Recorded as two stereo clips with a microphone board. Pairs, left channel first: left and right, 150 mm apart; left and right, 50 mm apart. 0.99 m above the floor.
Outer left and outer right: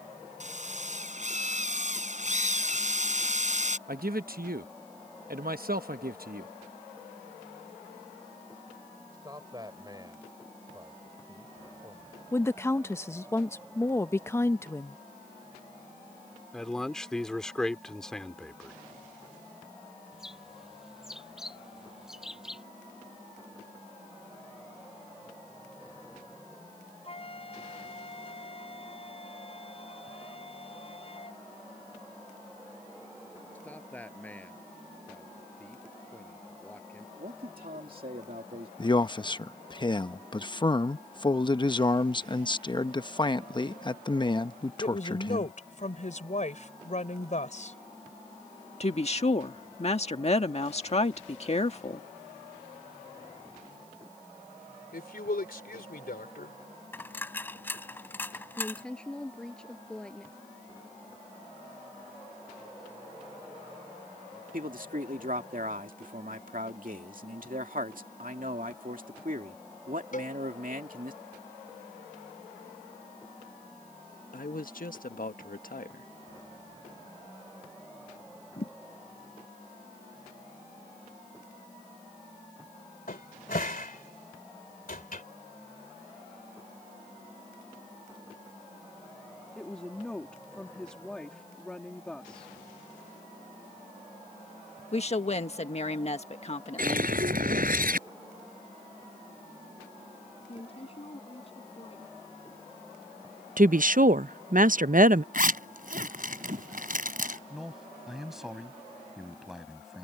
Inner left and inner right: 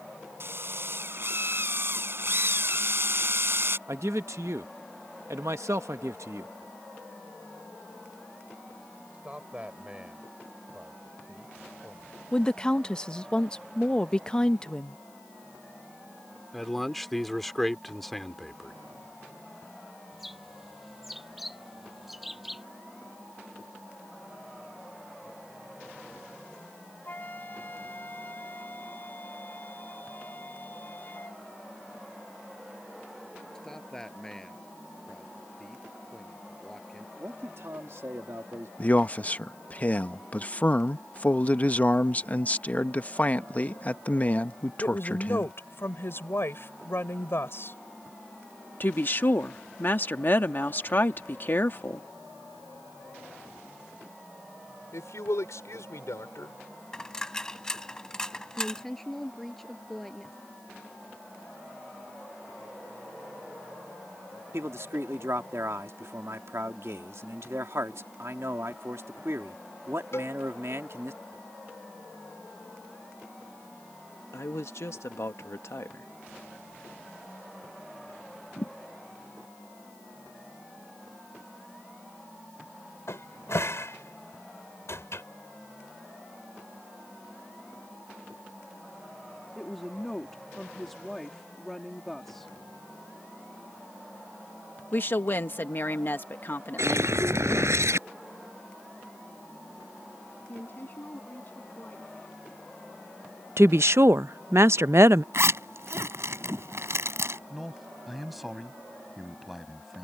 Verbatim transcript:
I give it to you, and myself I give to you. Stop that man. Would the countesses once more be kind to him? At lunch, these were scraped and sandpapered. Stop that man. What did Tom say about those? The officer, pale but firm, folded his arms and stared defiantly at the man who tortured him. There was a note from his wife running thus. To be sure, Master Meadow-Mouse tried to be careful. If you will excuse me, Doctor. An intentional breach of politeness. People discreetly drop their eyes before my proud gaze, and into their hearts I know I force the query, what manner of man can this... I was just about to retire. It was a note from his wife running thus. We shall win, said Miriam Nesbit confidently. To be sure, Master Meadow... No, I am sorry, he replied in French.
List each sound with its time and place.
0.4 s a drill: 50° right (ahead or behind)
3.9 s a man speaking: 80° right
9.1 s a man speaking: 25° right (ahead or behind)
12.3 s a woman speaking: 15° left (ahead or behind)
16.5 s a man speaking: 5° left (ahead or behind)
20.1 s a bird: 5° right (ahead or behind)
27.0 s a flute: 40° left (ahead or behind)
33.5 s a man speaking: 10° left (ahead or behind)
37.2 s a man speaking: 70° right (ahead or behind)
38.8 s a man speaking: 30° left (ahead or behind)
44.8 s a woman speaking: 50° left (ahead or behind)
48.8 s a woman speaking: 45° left (ahead or behind)
54.9 s a man speaking: 80° left
56.9 s a dropped coin: 15° left (ahead or behind)
58.6 s a woman speaking: 5° left (ahead or behind)
64.5 s a man speaking: 65° right (ahead or behind)
70.1 s a cowbell: 60° left (ahead or behind)
74.3 s a man speaking: 65° left (ahead or behind)
78.6 s a thud: 55° left (ahead or behind)
83.1 s a cupboard door: 65° left (ahead or behind)
89.5 s a woman speaking: 5° left (ahead or behind)
94.9 s a woman speaking: 45° left (ahead or behind)
96.8 s a whoosh: 70° right (ahead or behind)
100.5 s a woman speaking: 40° left (ahead or behind)
103.6 s a woman speaking: 65° right (ahead or behind)
105.3 s a zipper: 65° right (ahead or behind)
107.5 s a man speaking: centre (ahead or behind)